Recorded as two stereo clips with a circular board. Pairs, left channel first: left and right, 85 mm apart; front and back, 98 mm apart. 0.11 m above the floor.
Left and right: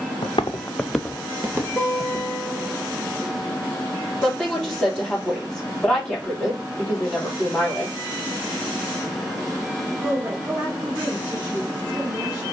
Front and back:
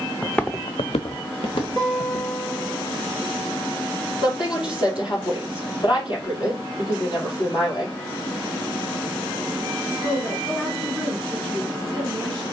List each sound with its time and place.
0.2 s footsteps: 90° left, 0.7 m; by 2.3 s 35° right, 2 m
1.8 s a guitar: 30° left, 2.5 m
4.2 s a woman speaking: 10° left, 3.5 m
10.0 s a woman speaking: 75° right, 1.6 m